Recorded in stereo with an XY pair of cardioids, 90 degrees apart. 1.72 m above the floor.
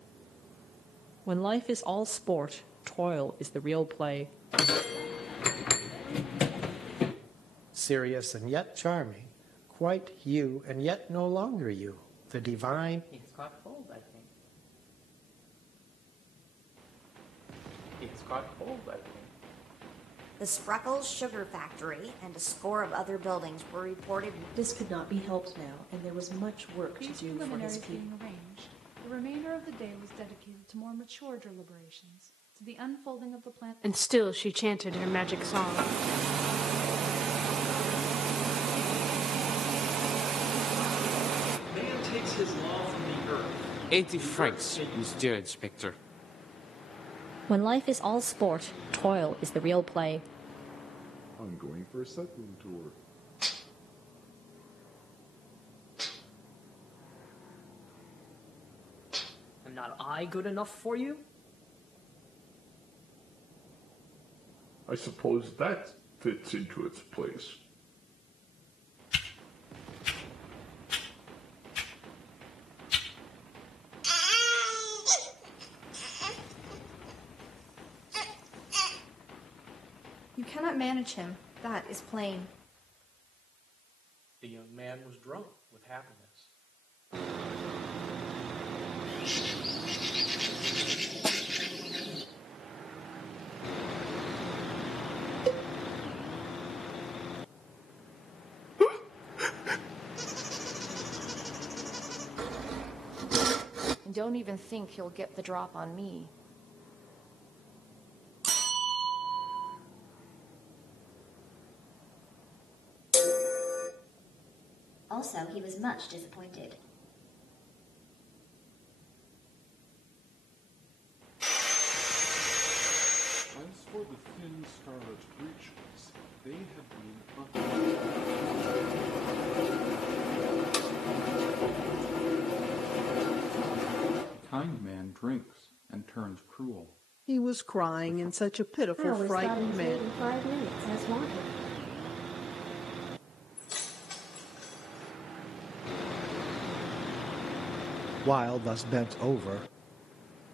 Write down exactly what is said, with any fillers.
When life is all sport, toil is the real play. Serious and yet charming, quite you and yet no longer you, the divine. He's caught cold, I think. He's caught cold, I think. The Spreckles Sugar Factory and a score of other buildings were reported. This could not be helped now, and there was much work These to do for his people. Being arranged, the remainder of the day was dedicated to more mature deliberations, to the unfolding of the plant. And still she chanted her magic song. Man takes his law from the earth. Eighty francs, Monsieur Inspector. When life is all sport, toil is the real play. I'm going for a cycling tour. Am not I good enough for you? I suppose that fits into its place. You cannot manage him. That is plain. The young man was drunk with happiness. Don't even think you'll get the drop on me. Also, he was much disappointed. As for the thin scarlet creatures, they had been The kind man drinks and turns cruel. He was crying in such a pitiful, frightened manner. Five minutes as wanted. While thus bent over,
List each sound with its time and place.
1.3 s a woman speaking: 30° right, 0.8 m
4.5 s a bell: 55° left, 1.4 m
7.8 s a man speaking: 60° right, 1.0 m
13.1 s a man speaking: 50° left, 2.5 m
18.0 s a man speaking: 50° right, 4 m
20.4 s a woman speaking: 45° right, 1.9 m
24.6 s a woman speaking: 70° right, 2.5 m
27.0 s a woman speaking: 65° right, 1.5 m
33.8 s a woman speaking: straight ahead, 1.0 m
35.5 s a hair dryer: 60° right, 1.0 m
41.7 s a man speaking: 65° left, 5.5 m
43.9 s a man speaking: 30° left, 0.6 m
47.5 s a woman speaking: 45° right, 0.5 m
51.4 s a man speaking: 5° right, 1.7 m
53.4 s dishes clattering: 10° right, 2.5 m
59.6 s a man speaking: 30° left, 1.8 m
64.9 s a man speaking: 50° right, 1.8 m
69.1 s a whoosh: 70° left, 2 m
74.0 s a baby crying: 35° right, 4.5 m
80.4 s a woman speaking: 30° left, 2.5 m
84.4 s a man speaking: 30° right, 4 m
89.1 s a bird: 5° left, 3 m
91.2 s a snare drum: 5° left, 1.3 m
95.5 s a cowbell: 50° right, 1.3 m
98.8 s a giggle: 25° left, 0.8 m
100.2 s a squeak: straight ahead, 2 m
102.4 s sawing: 50° right, 0.5 m
104.0 s a woman speaking: 25° right, 1.1 m
108.4 s a bell: 60° right, 1.8 m
113.1 s a chime: 50° left, 2 m
115.1 s a woman speaking: 60° left, 5 m
121.4 s sawing: 30° left, 3 m
123.5 s a man speaking: 20° right, 2.5 m
127.5 s dishes clattering: 65° left, 3.5 m
134.3 s a man speaking: 35° left, 2.5 m
137.3 s a woman speaking: 30° left, 0.6 m
139.0 s a woman speaking: 50° right, 1.7 m
143.6 s keys jangling: 65° left, 5 m
148.2 s a man speaking: 15° right, 0.6 m